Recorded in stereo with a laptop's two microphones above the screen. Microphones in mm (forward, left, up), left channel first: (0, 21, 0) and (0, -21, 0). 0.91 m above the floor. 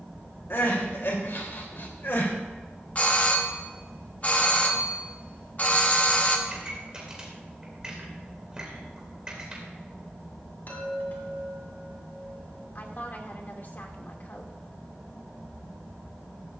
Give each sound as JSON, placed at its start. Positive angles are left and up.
{"t": 0.5, "sound": "crying", "side_deg": 65, "distance_m": 3.0}
{"t": 3.0, "sound": "a doorbell", "side_deg": 35, "distance_m": 1.7}
{"t": 6.5, "sound": "a pop", "side_deg": -20, "distance_m": 2.5}
{"t": 10.7, "sound": "a chime", "side_deg": 45, "distance_m": 2.0}
{"t": 12.8, "sound": "a woman speaking", "side_deg": 45, "distance_m": 2.0}